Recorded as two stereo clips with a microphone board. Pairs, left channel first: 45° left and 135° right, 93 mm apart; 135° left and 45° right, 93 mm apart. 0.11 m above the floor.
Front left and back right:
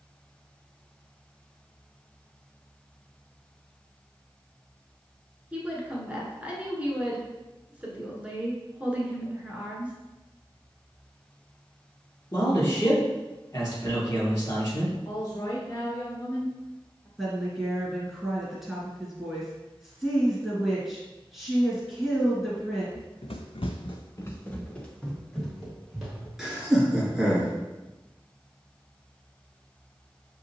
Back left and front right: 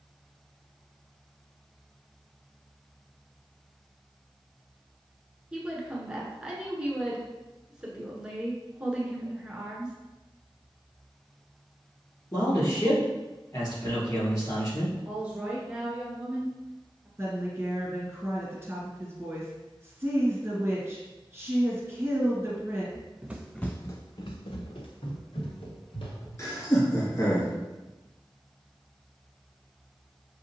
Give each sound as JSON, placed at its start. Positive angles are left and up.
{"t": 5.5, "sound": "a woman speaking", "azimuth_deg": -100, "distance_m": 1.0}
{"t": 12.3, "sound": "a man speaking", "azimuth_deg": 90, "distance_m": 2.0}
{"t": 15.1, "sound": "a woman speaking", "azimuth_deg": 25, "distance_m": 1.4}
{"t": 17.2, "sound": "a woman speaking", "azimuth_deg": -50, "distance_m": 1.6}
{"t": 22.9, "sound": "running footsteps", "azimuth_deg": 15, "distance_m": 0.7}
{"t": 26.4, "sound": "laughter", "azimuth_deg": 145, "distance_m": 1.4}